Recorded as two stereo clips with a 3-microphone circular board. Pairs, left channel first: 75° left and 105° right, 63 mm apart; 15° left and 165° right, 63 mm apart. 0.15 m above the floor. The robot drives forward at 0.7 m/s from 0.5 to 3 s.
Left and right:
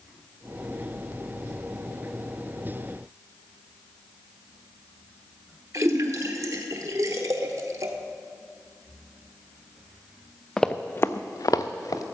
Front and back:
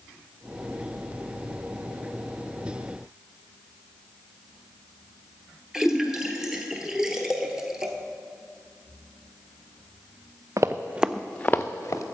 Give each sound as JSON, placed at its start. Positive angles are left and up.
{"t": 5.7, "sound": "a splash", "azimuth_deg": -85, "distance_m": 1.0}
{"t": 10.6, "sound": "running footsteps", "azimuth_deg": 155, "distance_m": 0.7}